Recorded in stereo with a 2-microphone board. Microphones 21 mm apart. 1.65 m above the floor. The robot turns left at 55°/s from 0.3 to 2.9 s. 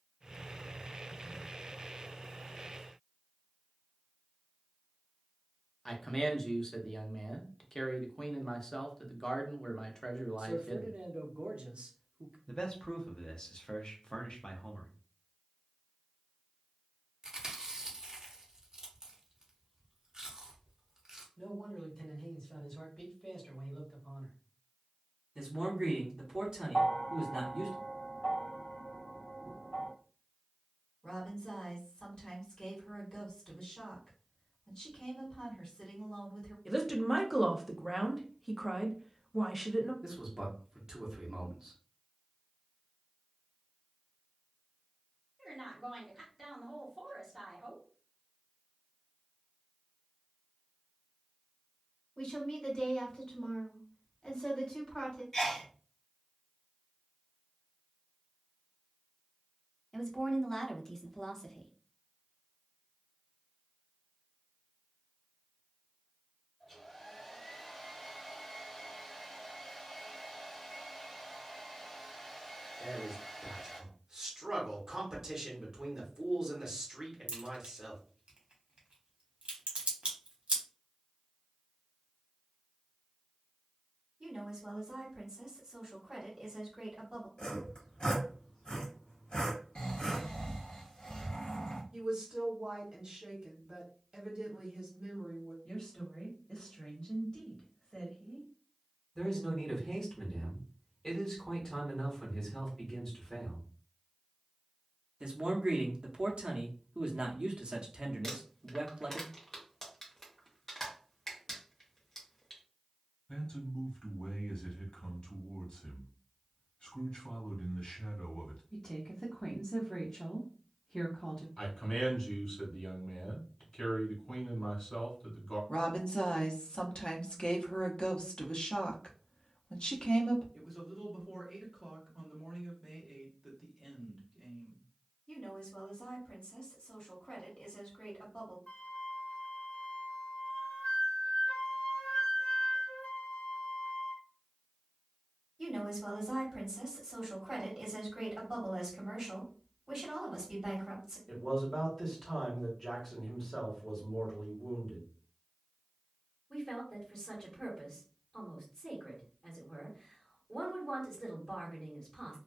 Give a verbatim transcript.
I command you, said the young man, to carry the queen and myself to the garden where my treasure Sir lies hidden. Ferdinand of Gorges, who The best proof of this is furnish- furnished by Homer. No wonder Lieutenant Haines found his heart beat faster when he looked upon her. This warm greeting to poor Tunny, who was not used to it. Robin's eyes sometimes gave her a ghost of a shock. When she came upon her sitting alone with her, He lifted Michael off the ground, he cried. Why should it not? This was but for two or three moments. You're not going to cut down the whole forest, I hope. We shall meet the day after tomorrow. And so the two parted. I was born in the latter with decent philosophy. There is battle, struggle, competition between the fools in the street and myself. You know as well as I, Princess, that social credit is as great a bubble. He was still white and shaken, but evidently his memory was... Your story is strange indeed, said he. There is no need of haste, madame. It is quite time enough when his health begins to fail. This warm greeting to poor Tunny, who was not used to such tenderness, wept like a... Phantom moved away as it had come towards him. Scrooge followed in the shadow of it. We take of the acquaintance of Rachel, here called to... I command you, said the young man, to carry the queen and myself to the garden. Robin's eyes sometimes gave her a ghost of a shock. When she came up... It was a little before eight o'clock on the morning of May eighth that the end came. You know as well as I, Princess, that social credit is as great a bubble. You know as well as I, Princess, that social credit is as great a bubble as commercial. We should all of us be bankrupts. It was about this time that Jackson himself was mortally wounded. We felt that for such a purpose, almost sacred, as it were, one would want as little bargaining as possible.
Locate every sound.
5.8 s a man speaking: 30° left (ahead or behind), 0.5 m
10.4 s a man speaking: 70° right (ahead or behind), 0.6 m
12.5 s a man speaking: 50° left (ahead or behind), 0.6 m
17.2 s chewing: 35° right (ahead or behind), 0.6 m
21.4 s a man speaking: 30° left (ahead or behind), 1.4 m
25.4 s a man speaking: 40° right (ahead or behind), 1.2 m
26.7 s a bell: 40° left (ahead or behind), 0.8 m
31.0 s a woman speaking: 40° left (ahead or behind), 1.5 m
36.6 s a woman speaking: centre (ahead or behind), 0.6 m
40.0 s a man speaking: 30° right (ahead or behind), 0.8 m
45.4 s a woman speaking: 15° right (ahead or behind), 1.2 m
52.2 s a woman speaking: 50° left (ahead or behind), 1.2 m
55.3 s a sneeze: 20° left (ahead or behind), 1.3 m
59.9 s a woman speaking: 25° left (ahead or behind), 0.6 m
66.6 s a hair dryer: 10° left (ahead or behind), 1.7 m
72.8 s a man speaking: 30° right (ahead or behind), 1.0 m
77.3 s a crack: 75° right (ahead or behind), 0.8 m
84.2 s a woman speaking: 35° right (ahead or behind), 1.3 m
87.4 s sawing: 50° left (ahead or behind), 1.2 m
89.8 s snoring: 55° left (ahead or behind), 1.1 m
91.9 s a woman speaking: 45° right (ahead or behind), 1.1 m
95.7 s a woman speaking: 50° left (ahead or behind), 1.1 m
99.2 s a man speaking: 25° left (ahead or behind), 1.3 m
105.2 s a man speaking: 55° right (ahead or behind), 0.5 m
108.2 s crumpling: 25° left (ahead or behind), 0.7 m
113.3 s a man speaking: 60° left (ahead or behind), 1.1 m
118.7 s a woman speaking: 45° left (ahead or behind), 0.6 m
121.6 s a man speaking: 50° left (ahead or behind), 1.0 m
125.7 s a woman speaking: 60° left (ahead or behind), 0.6 m
130.5 s a man speaking: centre (ahead or behind), 1.2 m
135.3 s a woman speaking: 70° left (ahead or behind), 1.0 m
138.7 s a flute: 70° left (ahead or behind), 0.8 m
145.6 s a woman speaking: 25° right (ahead or behind), 1.4 m
151.3 s a man speaking: 15° left (ahead or behind), 1.2 m
156.5 s a woman speaking: 35° left (ahead or behind), 1.3 m